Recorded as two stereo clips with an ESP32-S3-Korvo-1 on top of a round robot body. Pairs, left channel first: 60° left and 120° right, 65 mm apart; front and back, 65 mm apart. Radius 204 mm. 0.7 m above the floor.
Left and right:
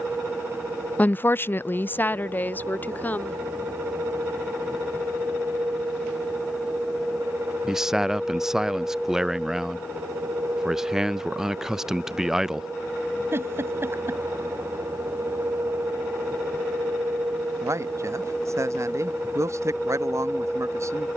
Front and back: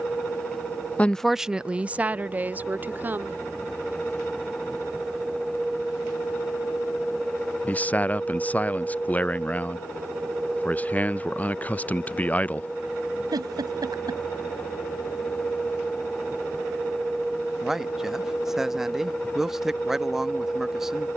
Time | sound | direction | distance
1.0 | a woman speaking | 30° left | ?
7.7 | a man speaking | 45° right | ?
13.3 | a giggle | 170° right | ?
17.6 | a man speaking | 95° right | ?